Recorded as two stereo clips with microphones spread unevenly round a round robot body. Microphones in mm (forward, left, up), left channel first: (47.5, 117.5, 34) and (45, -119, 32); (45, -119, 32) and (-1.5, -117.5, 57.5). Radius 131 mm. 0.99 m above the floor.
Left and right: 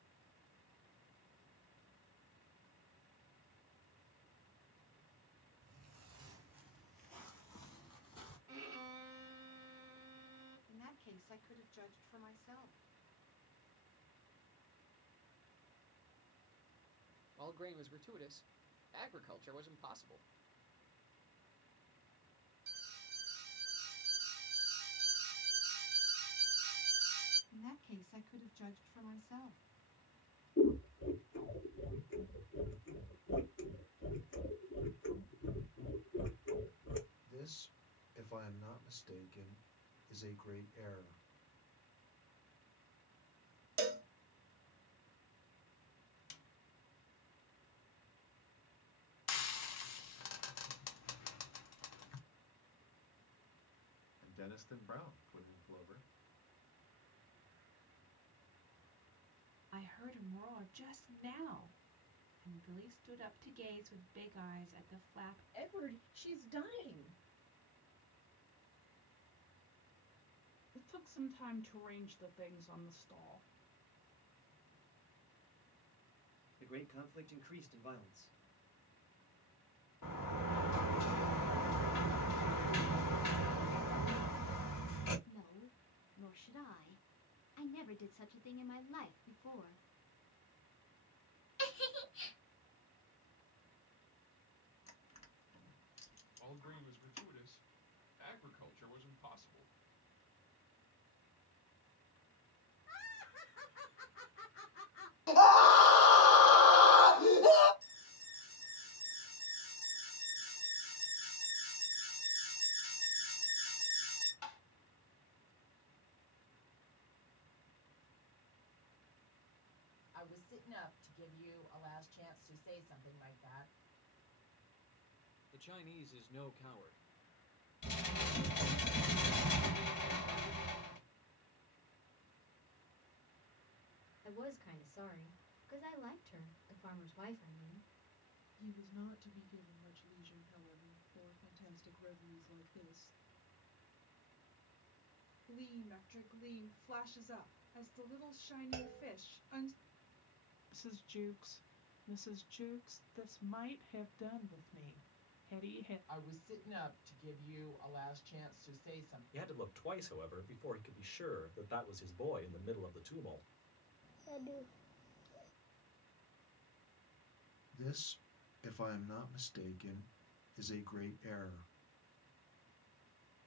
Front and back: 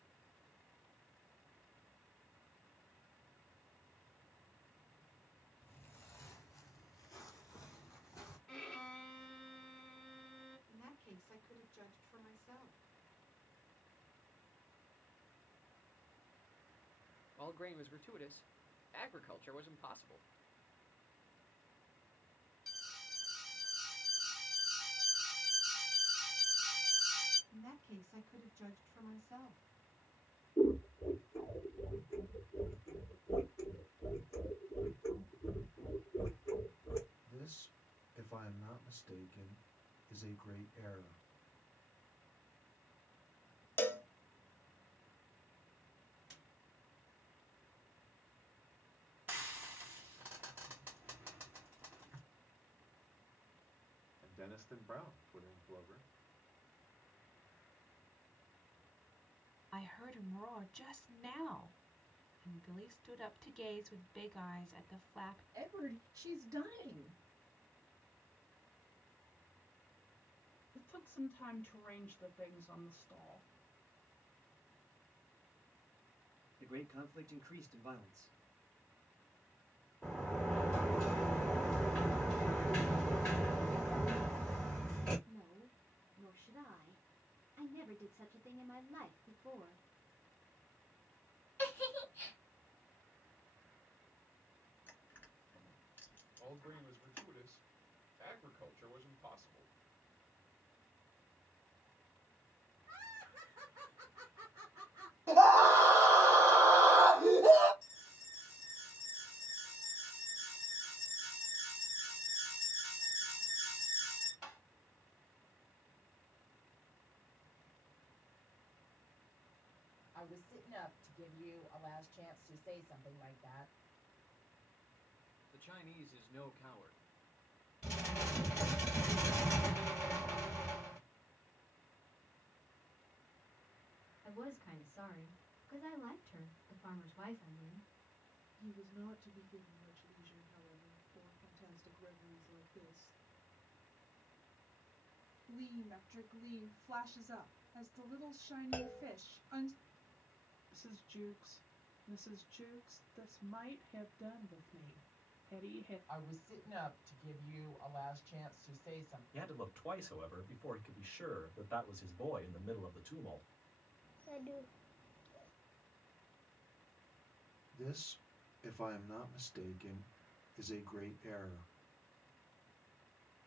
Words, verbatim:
In that case, I could have judged for myself. While grain was gratuitous, agriculture was impossible. In that case, I could have judged for myself. This, if I am not mistaken, is a great error. And Denniston Brown put in Glover. I heard him roar just now. And Billy stood up to gaze with big eyes at the flap. Edward, she's dying. It took some time to arrange the things on the stall. The great conflict increased in violence. No, nor should I. I never did such a thing in my life before. While grain was gratuitous, agriculture was impossible. I was sitting up to give you a last chance to say something like that. The Chinese is no coward. I was kind of sorry, because I liked her, the farmer's wife, I mean. He was not to be given much leisure, however, for fantastic reveries like this. Gleam after gleam flashes up as the little shining fish un- Missus Jukes, Missus Jukes, this might have done with me. Had he had- I was sitting up to give you a last chance to say something. He had to look twice, however, before he could be sure that that was his boy in the middle of the tumult. I do. This, if I am not mistaken, is a great error.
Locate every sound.
5.6 s footsteps: 70° right, 1.1 m; by 8.4 s 25° left, 1.8 m
8.5 s a violin: 25° right, 1.0 m
10.7 s a woman speaking: 65° left, 1.6 m
17.4 s a man speaking: 20° right, 0.6 m
22.7 s an alarm: 60° right, 0.6 m
27.5 s a woman speaking: 105° left, 1.6 m
30.6 s scissors: 50° left, 0.9 m
37.2 s a man speaking: 40° left, 1.5 m
43.8 s a cowbell: 70° right, 0.5 m
46.3 s a snare drum: 105° left, 0.6 m
49.3 s frying: 100° left, 0.6 m
54.2 s a man speaking: 75° left, 1.1 m
59.7 s a woman speaking: 45° right, 0.9 m
65.5 s a woman speaking: 155° left, 1.3 m
70.8 s a woman speaking: 30° left, 1.2 m
76.6 s a man speaking: 145° left, 1.2 m
80.0 s a sliding door: 80° left, 1.7 m
85.3 s a woman speaking: 110° left, 0.7 m
91.6 s a giggle: 50° left, 1.7 m
94.9 s crushing: 25° left, 1.9 m
96.4 s a man speaking: 110° left, 1.4 m
102.9 s laughter: 135° left, 0.7 m
105.3 s a scream: 105° left, 1.0 m
107.8 s an alarm: 75° left, 2 m
114.4 s tapping: 75° left, 1.9 m
120.1 s a woman speaking: 60° left, 1.6 m
125.5 s a man speaking: 25° left, 0.8 m
127.8 s dishes clattering: 90° left, 1.9 m
134.2 s a woman speaking: 35° left, 1.5 m
138.6 s a woman speaking: 90° left, 1.3 m
145.5 s a woman speaking: 145° left, 1.2 m
148.7 s a clunk: 45° right, 0.7 m
150.7 s a woman speaking: 90° left, 0.9 m
156.1 s a woman speaking: 85° left, 2.0 m
159.3 s a man speaking: 45° left, 1.5 m
164.0 s a child speaking: 15° left, 0.5 m
167.7 s a man speaking: 60° left, 1.0 m